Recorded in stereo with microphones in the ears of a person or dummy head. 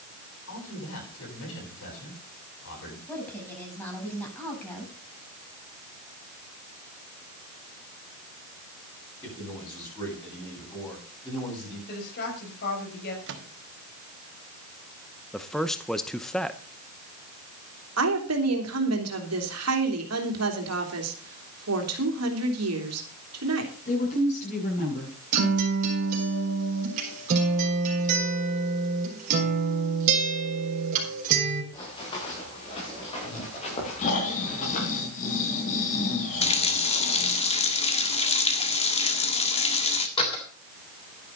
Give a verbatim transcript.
I'll do that. It's your commission, Tessa. Offered. What a pity it is, Mama Luna. I'll go. If the noise was great that he made before, the noise that he... The distracted father begets. The first was Toufet. I have been the incumbent of this highly unpleasant office for two hundred years. Tonight, there were things to be remembered.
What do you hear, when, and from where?
0.5 s a man speaking: 75° left (ahead or behind), 9.5 m
3.1 s a woman speaking: 15° left (ahead or behind), 9 m
9.2 s a man speaking: 25° left (ahead or behind), 9.5 m
11.9 s a woman speaking: 55° left (ahead or behind), 5.5 m
13.3 s a microwave: 70° right (ahead or behind), 1.4 m
15.3 s a man speaking: centre (ahead or behind), 0.8 m
18.0 s a woman speaking: 80° right, 3 m
23.9 s a woman speaking: 45° left (ahead or behind), 7.5 m
25.3 s a guitar: 40° right (ahead or behind), 4.5 m
31.7 s running footsteps: 25° left (ahead or behind), 5 m; by 35.0 s 45° left (ahead or behind), 7 m
34.0 s snoring: 50° left (ahead or behind), 3.5 m
36.4 s a running tap: 25° left (ahead or behind), 1.6 m
40.2 s a door slam: 20° left (ahead or behind), 3 m